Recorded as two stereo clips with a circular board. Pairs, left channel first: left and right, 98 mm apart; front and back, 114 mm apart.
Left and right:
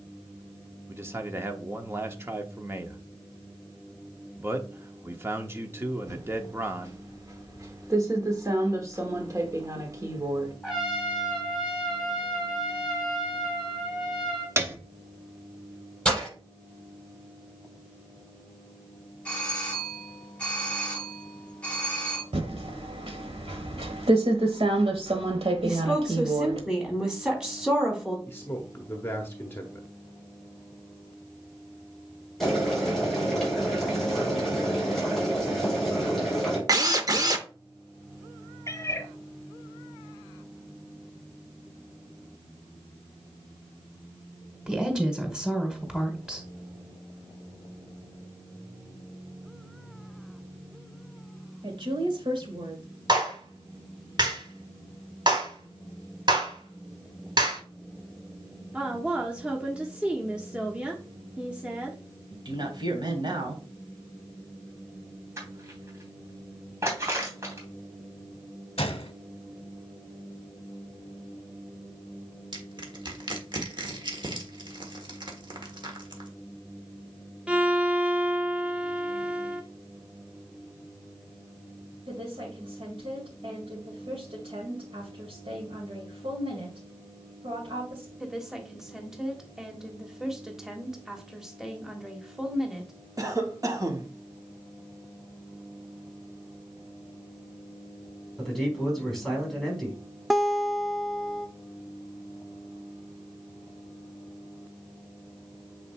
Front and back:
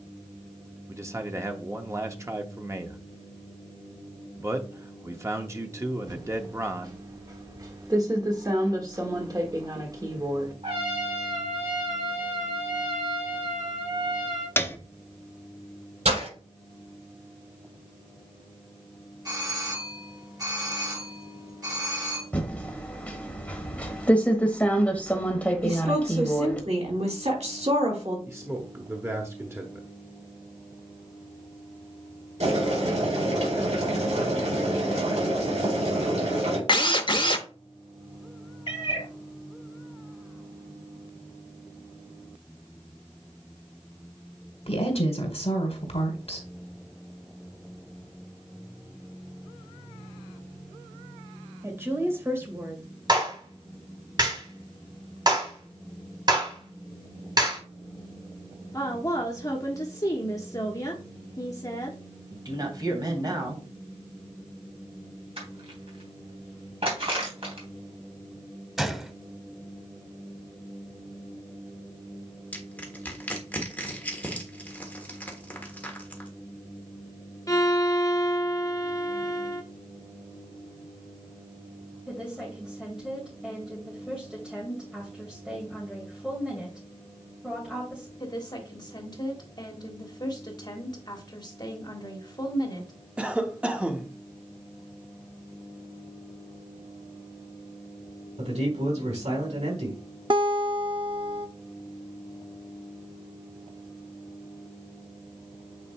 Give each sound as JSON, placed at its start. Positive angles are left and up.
{"t": 0.9, "sound": "a man speaking", "azimuth_deg": -135, "distance_m": 0.9}
{"t": 6.1, "sound": "typing on a keyboard", "azimuth_deg": -135, "distance_m": 1.3}
{"t": 10.6, "sound": "a trumpet", "azimuth_deg": -175, "distance_m": 3.5}
{"t": 14.6, "sound": "a piano", "azimuth_deg": -50, "distance_m": 1.0}
{"t": 16.1, "sound": "breaking glass", "azimuth_deg": 170, "distance_m": 5.5}
{"t": 19.2, "sound": "a doorbell", "azimuth_deg": 160, "distance_m": 1.7}
{"t": 22.3, "sound": "typing on a keyboard", "azimuth_deg": -80, "distance_m": 1.2}
{"t": 25.6, "sound": "a woman speaking", "azimuth_deg": -175, "distance_m": 4.0}
{"t": 28.3, "sound": "a man speaking", "azimuth_deg": 135, "distance_m": 0.9}
{"t": 32.4, "sound": "boiling", "azimuth_deg": 175, "distance_m": 5.0}
{"t": 36.7, "sound": "a drill", "azimuth_deg": -40, "distance_m": 0.7}
{"t": 38.7, "sound": "a cat meowing", "azimuth_deg": 30, "distance_m": 0.8}
{"t": 44.7, "sound": "a woman speaking", "azimuth_deg": -10, "distance_m": 2.0}
{"t": 51.6, "sound": "a woman speaking", "azimuth_deg": -115, "distance_m": 2.0}
{"t": 53.1, "sound": "a clap", "azimuth_deg": -130, "distance_m": 3.5}
{"t": 58.7, "sound": "a woman speaking", "azimuth_deg": -20, "distance_m": 1.1}
{"t": 62.3, "sound": "a man speaking", "azimuth_deg": -125, "distance_m": 2.5}
{"t": 65.4, "sound": "crushing", "azimuth_deg": -150, "distance_m": 3.0}
{"t": 68.8, "sound": "a gunshot", "azimuth_deg": 95, "distance_m": 0.7}
{"t": 72.5, "sound": "crushing", "azimuth_deg": -70, "distance_m": 1.4}
{"t": 77.5, "sound": "a violin", "azimuth_deg": -20, "distance_m": 0.7}
{"t": 82.1, "sound": "a woman speaking", "azimuth_deg": -95, "distance_m": 2.5}
{"t": 88.2, "sound": "a woman speaking", "azimuth_deg": -10, "distance_m": 1.5}
{"t": 93.2, "sound": "a cough", "azimuth_deg": -105, "distance_m": 1.1}
{"t": 98.4, "sound": "a man speaking", "azimuth_deg": 180, "distance_m": 4.0}
{"t": 100.3, "sound": "a guitar", "azimuth_deg": 180, "distance_m": 0.5}